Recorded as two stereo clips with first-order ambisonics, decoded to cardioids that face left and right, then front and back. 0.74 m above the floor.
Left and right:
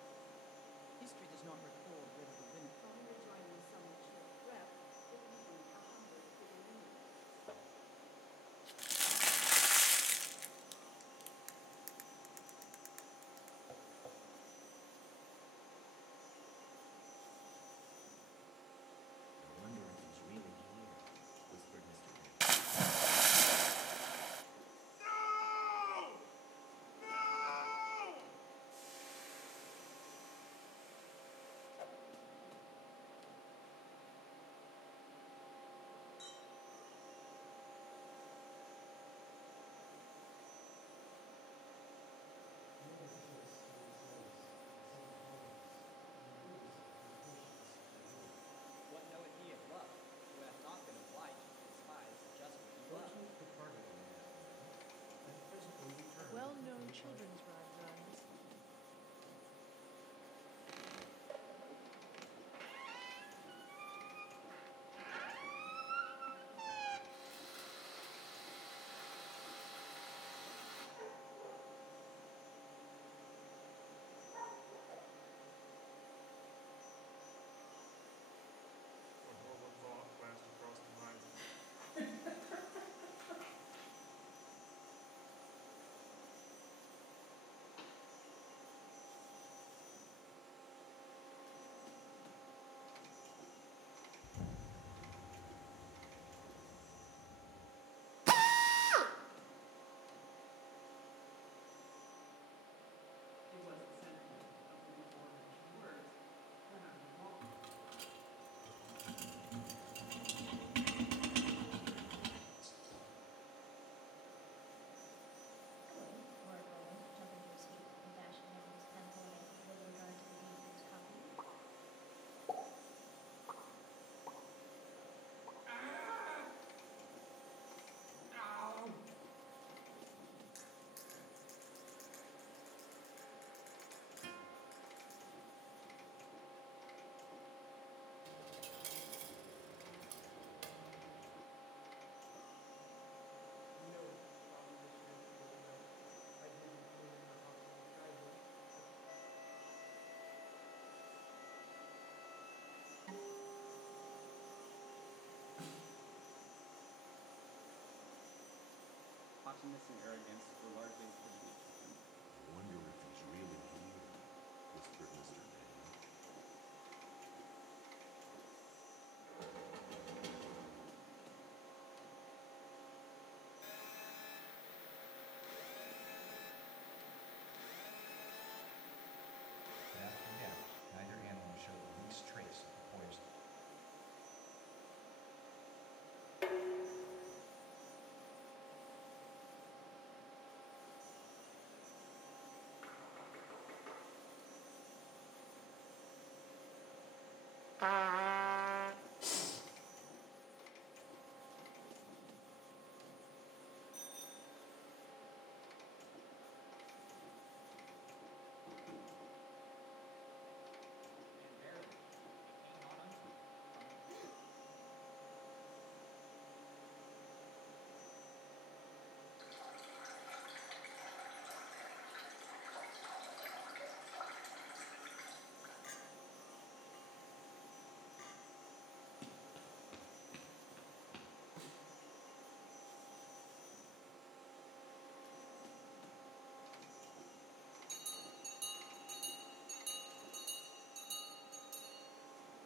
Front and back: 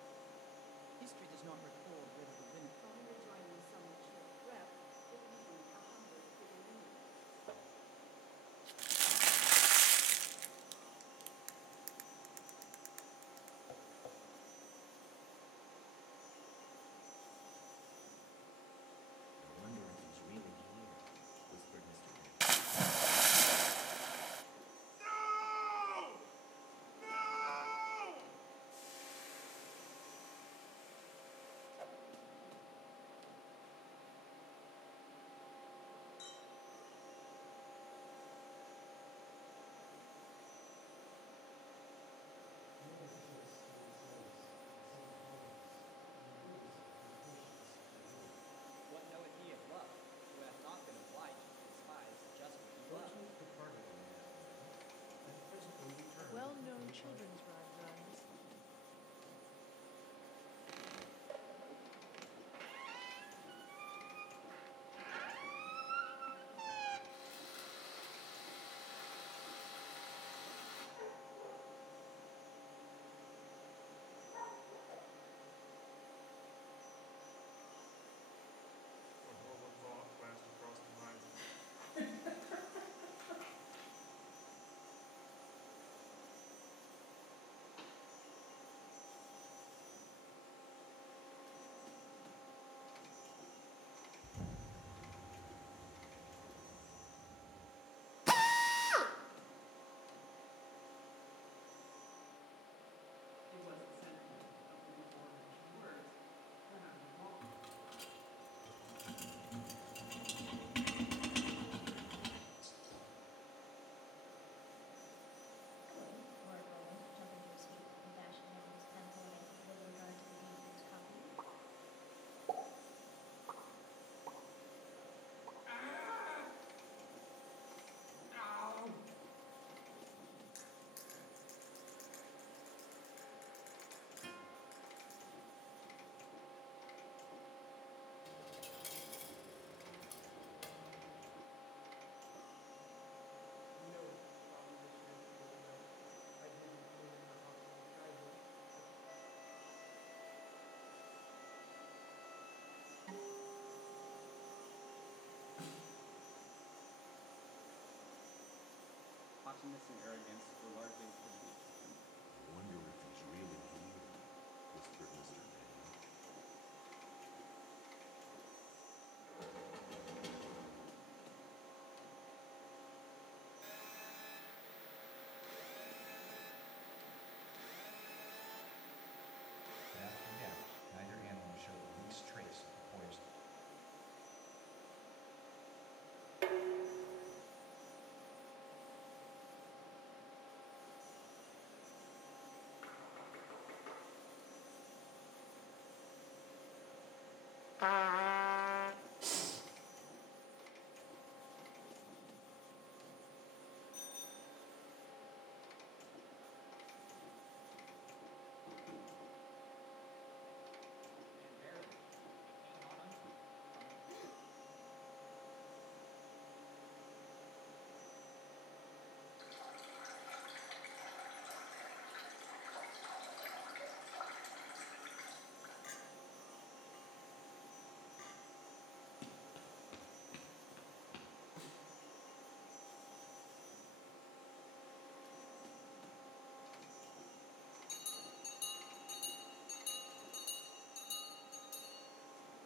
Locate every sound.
1.0 s a man speaking: 165° left, 0.6 m
2.8 s a woman speaking: 115° left, 2.5 m
7.5 s crumpling: 175° left, 0.7 m
11.5 s cutlery clinking: 170° right, 0.5 m
13.7 s tapping: 5° right, 1.2 m
19.4 s a man speaking: 15° right, 2 m
22.4 s a splash: 125° right, 0.6 m
25.0 s a scream: 105° left, 1.6 m
28.7 s frying: 5° right, 6.5 m
31.8 s a whoosh: 100° left, 0.6 m
36.2 s a clink: straight ahead, 3.5 m
42.8 s a man speaking: 40° left, 5.5 m
48.9 s a man speaking: 165° left, 1.3 m
52.9 s a man speaking: 20° right, 2.5 m
56.2 s a woman speaking: 50° right, 0.5 m
60.7 s a squeak: 145° right, 0.8 m
67.1 s sawing: straight ahead, 3 m
71.0 s a dog barking: 5° left, 8.5 m
74.9 s a whoosh: 10° right, 2.5 m
79.2 s a man speaking: 65° right, 2.5 m
81.3 s a giggle: 20° left, 6.5 m
87.8 s a pop: 60° left, 2.5 m
94.2 s an explosion: 85° left, 1.0 m
98.3 s a drill: 85° right, 0.8 m
103.5 s a woman speaking: 5° right, 5.5 m
107.4 s a rattle: 80° right, 2.5 m
112.6 s a gunshot: 5° left, 8.5 m
115.9 s a woman speaking: 25° right, 3.5 m
121.4 s a pop: 160° left, 2.5 m
125.7 s a shout: 35° right, 3 m
130.6 s cutlery clinking: 25° left, 7.5 m
134.2 s a guitar: 105° right, 1.8 m
138.2 s a dropped coin: 75° right, 0.9 m
143.8 s a woman speaking: 45° left, 3 m
149.1 s a flute: 75° left, 3 m
153.1 s a guitar: 130° right, 3 m
155.6 s a snare drum: 25° right, 4 m
159.4 s a man speaking: 85° right, 0.9 m
162.3 s a man speaking: 55° right, 1.3 m
169.3 s knocking: 75° right, 2.5 m
173.6 s a phone buzzing: 85° left, 2.5 m
179.9 s a man speaking: 115° right, 3.5 m
186.4 s dishes clattering: 165° left, 0.6 m
192.8 s knocking: 20° left, 8 m
197.8 s a trumpet: 30° right, 0.5 m
199.2 s breathing: 130° left, 1.5 m
203.9 s a bicycle bell: 20° left, 8.5 m
208.7 s tapping: 5° left, 6.5 m
211.4 s a man speaking: 125° right, 3 m
214.1 s a gasp: 10° right, 1.8 m
219.4 s a running tap: 25° left, 5 m
225.8 s a clink: 40° left, 3.5 m
229.2 s running footsteps: 20° left, 2 m; by 231.3 s straight ahead, 3 m
231.6 s a snare drum: 45° right, 3 m
237.9 s a bell: 20° right, 3.5 m